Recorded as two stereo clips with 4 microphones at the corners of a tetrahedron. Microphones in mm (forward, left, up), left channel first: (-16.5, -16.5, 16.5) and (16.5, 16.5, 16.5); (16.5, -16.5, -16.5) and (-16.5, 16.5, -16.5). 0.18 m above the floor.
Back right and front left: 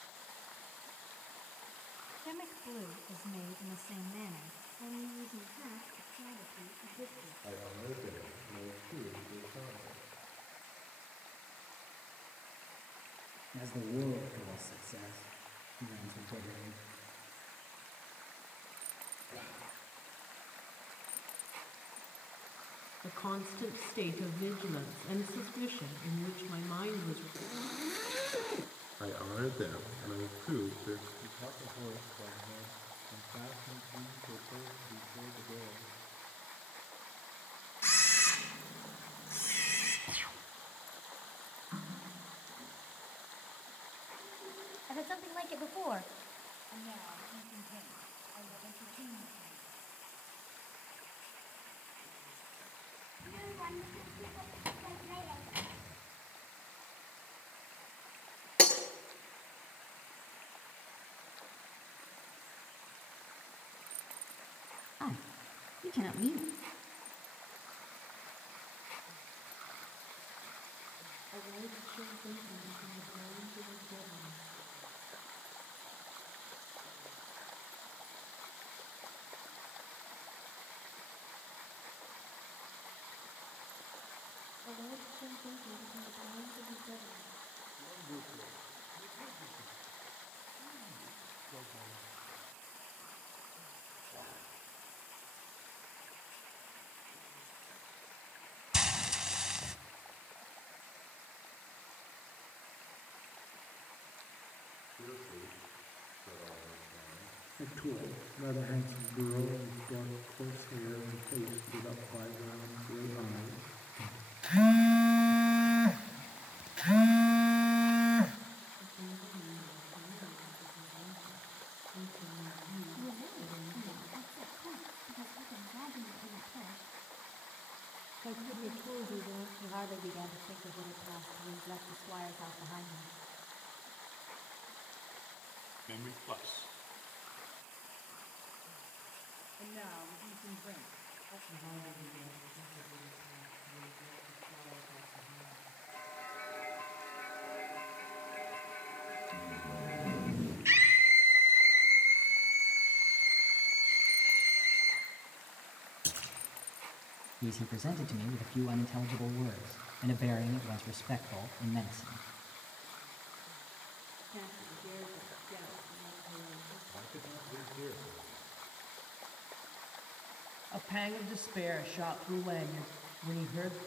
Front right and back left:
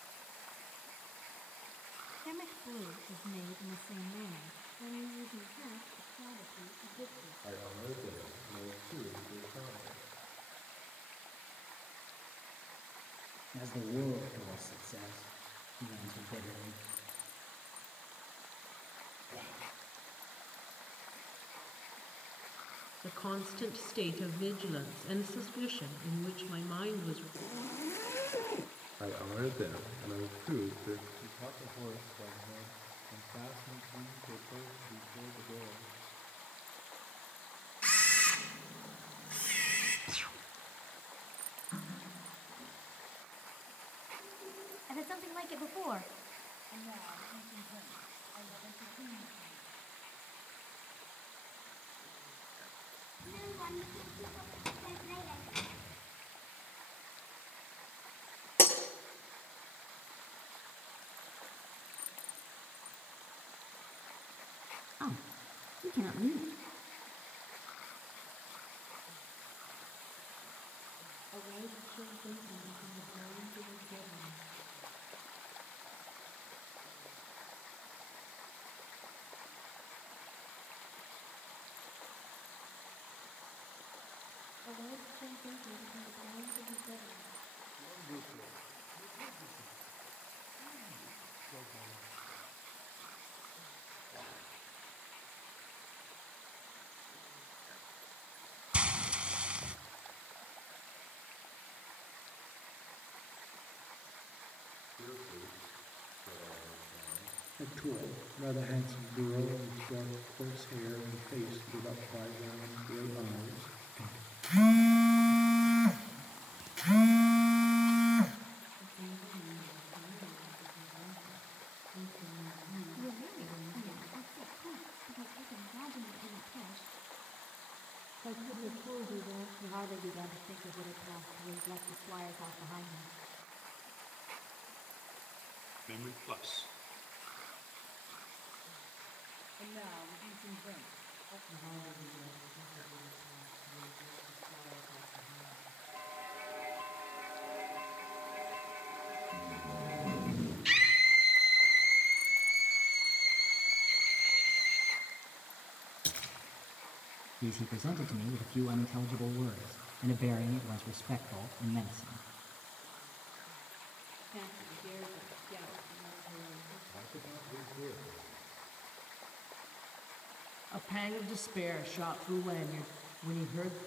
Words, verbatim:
Chemic blue is made in the same manner when you're using half the quantity of liquid. I omitted no food required. As the world draws success, he answered bitterly. The constant state of vigilance and suspicion in which my mind was... I honored them, and I proved that he caught the horse by the head and fastened him to a post before the door. I've had something like it before. And now, I'm content. I will entertain you. No one can keep up with my later. Oh, you cannot leave. A red chill breathing from the bones of his body. A red chill breathing from the bones of his body. Wonderful. A tall, rather handsome girl with dark, coarse hair and face lit up by round, gray eyes. I couldn't have told you that. He hardly began to think of what had passed when he left the squire's house behind him. Memory plus. And now, you can drink. These he presented to me with a few unintelligible words, in a bearing at once respectful and menacing. A pang of despair shot through Lanyard when he heard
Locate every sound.
2.2 s a woman speaking: 135° right, 1.1 m; by 7.3 s 15° right, 3 m
7.4 s a man speaking: 20° left, 4.5 m
13.5 s a man speaking: 30° left, 3 m
19.3 s whispering: 90° left, 3.5 m
23.0 s a woman speaking: 110° right, 1.7 m
27.4 s a zipper: 50° right, 0.5 m
29.0 s a man speaking: 115° left, 2.5 m
31.2 s a man speaking: 20° left, 3.5 m
37.8 s a camera shutter: 100° right, 2.5 m
40.1 s a gunshot: 75° left, 0.9 m
41.7 s a running tap: 20° left, 1.4 m
44.9 s a woman speaking: 100° right, 1.0 m
46.7 s a woman speaking: 120° left, 4.5 m
53.2 s a child speaking: 25° left, 1.2 m
58.6 s breaking glass: 75° right, 2.0 m
65.0 s a woman speaking: 150° left, 1.3 m
71.3 s a woman speaking: 10° right, 5.5 m
84.7 s a woman speaking: 5° right, 5 m
87.8 s a man speaking: 55° right, 6 m
94.1 s whispering: 30° left, 7 m
98.7 s frying: 105° left, 0.7 m
105.0 s a man speaking: 40° right, 8 m
107.6 s a man speaking: 125° right, 2.5 m
114.4 s a phone buzzing: 70° left, 0.7 m
118.8 s a woman speaking: 25° right, 6.5 m
123.0 s a woman speaking: 15° left, 1.7 m
128.2 s a woman speaking: 100° left, 3.5 m
129.6 s a woman speaking: 150° left, 1.6 m
135.9 s a man speaking: 130° right, 1.1 m
139.6 s a woman speaking: 155° left, 2.5 m
141.5 s a woman speaking: 90° right, 8 m
145.9 s a bell: 170° left, 0.7 m
149.3 s tape being pulled: 80° right, 4.5 m
150.7 s a scream: 50° left, 5.5 m
156.0 s a splash: 10° left, 3 m
157.4 s a man speaking: 165° left, 1.4 m
164.3 s a woman speaking: 40° left, 5 m
166.9 s a man speaking: 40° right, 4 m
170.7 s a woman speaking: 25° left, 1.5 m